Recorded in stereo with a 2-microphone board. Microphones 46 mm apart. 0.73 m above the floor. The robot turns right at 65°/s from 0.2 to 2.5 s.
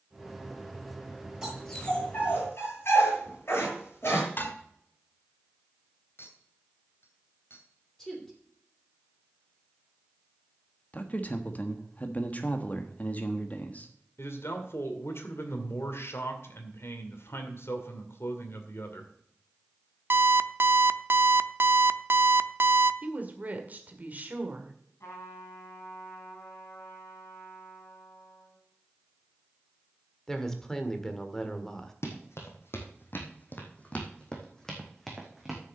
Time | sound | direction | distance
1.4 | a dog barking | 10° right (ahead or behind) | 6 m
4.4 | dishes clattering | 45° left (ahead or behind) | 1.6 m
6.2 | a clink | 60° left (ahead or behind) | 2.5 m
8.0 | a woman speaking | 10° left (ahead or behind) | 3 m
10.9 | a man speaking | 35° left (ahead or behind) | 1.2 m
14.2 | a man speaking | 65° left (ahead or behind) | 2.5 m
20.1 | an alarm clock | 55° right (ahead or behind) | 0.6 m
23.0 | a woman speaking | 35° right (ahead or behind) | 2 m
25.0 | a trumpet | 75° left (ahead or behind) | 5 m
30.3 | a woman speaking | 10° left (ahead or behind) | 1.7 m
32.0 | running footsteps | 70° left (ahead or behind) | 2.5 m